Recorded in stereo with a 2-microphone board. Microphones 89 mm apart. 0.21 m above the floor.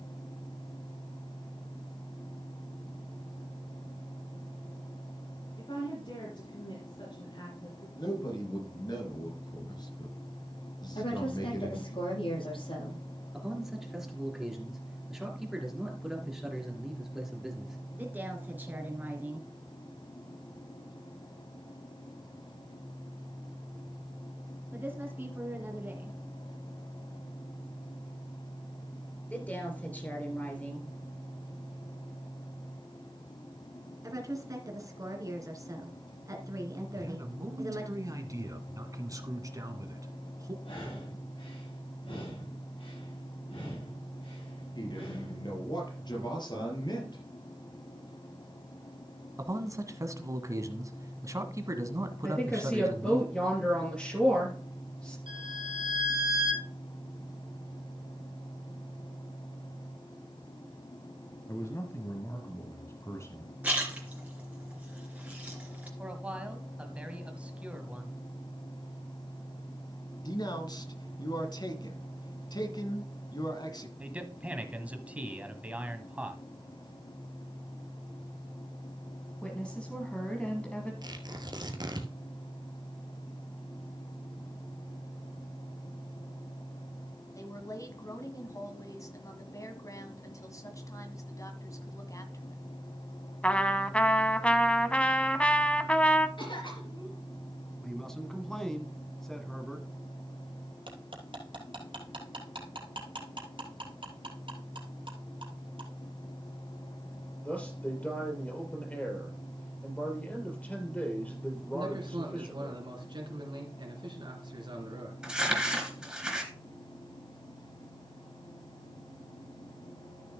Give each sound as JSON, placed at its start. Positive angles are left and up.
{"t": 5.6, "sound": "a woman speaking", "side_deg": 65, "distance_m": 3.5}
{"t": 8.0, "sound": "a man speaking", "side_deg": 50, "distance_m": 3.5}
{"t": 10.9, "sound": "a woman speaking", "side_deg": 80, "distance_m": 6.5}
{"t": 13.3, "sound": "a man speaking", "side_deg": -5, "distance_m": 3.0}
{"t": 18.0, "sound": "a woman speaking", "side_deg": -20, "distance_m": 2.5}
{"t": 24.7, "sound": "a woman speaking", "side_deg": -25, "distance_m": 3.0}
{"t": 29.3, "sound": "a woman speaking", "side_deg": 20, "distance_m": 4.0}
{"t": 34.0, "sound": "a woman speaking", "side_deg": -40, "distance_m": 2.5}
{"t": 37.0, "sound": "a man speaking", "side_deg": -40, "distance_m": 1.9}
{"t": 40.6, "sound": "breathing", "side_deg": 80, "distance_m": 6.0}
{"t": 44.8, "sound": "a man speaking", "side_deg": 55, "distance_m": 4.0}
{"t": 49.4, "sound": "a man speaking", "side_deg": -35, "distance_m": 1.5}
{"t": 52.2, "sound": "a woman speaking", "side_deg": 5, "distance_m": 3.0}
{"t": 55.3, "sound": "a violin", "side_deg": -65, "distance_m": 2.5}
{"t": 61.5, "sound": "a man speaking", "side_deg": 30, "distance_m": 1.1}
{"t": 63.6, "sound": "a splash", "side_deg": -20, "distance_m": 3.0}
{"t": 66.0, "sound": "a man speaking", "side_deg": -15, "distance_m": 1.6}
{"t": 70.2, "sound": "a man speaking", "side_deg": 50, "distance_m": 1.7}
{"t": 74.0, "sound": "a man speaking", "side_deg": -15, "distance_m": 1.4}
{"t": 79.4, "sound": "a woman speaking", "side_deg": 10, "distance_m": 1.4}
{"t": 81.0, "sound": "tearing paper", "side_deg": -50, "distance_m": 1.5}
{"t": 87.3, "sound": "a woman speaking", "side_deg": 35, "distance_m": 1.7}
{"t": 93.4, "sound": "a trumpet", "side_deg": 15, "distance_m": 0.7}
{"t": 96.4, "sound": "a cough", "side_deg": 65, "distance_m": 4.5}
{"t": 97.8, "sound": "a man speaking", "side_deg": 5, "distance_m": 1.4}
{"t": 100.9, "sound": "cutlery clinking", "side_deg": -65, "distance_m": 2.5}
{"t": 107.5, "sound": "a man speaking", "side_deg": 15, "distance_m": 4.0}
{"t": 111.7, "sound": "a man speaking", "side_deg": -60, "distance_m": 3.0}
{"t": 115.2, "sound": "crumpling", "side_deg": -10, "distance_m": 3.5}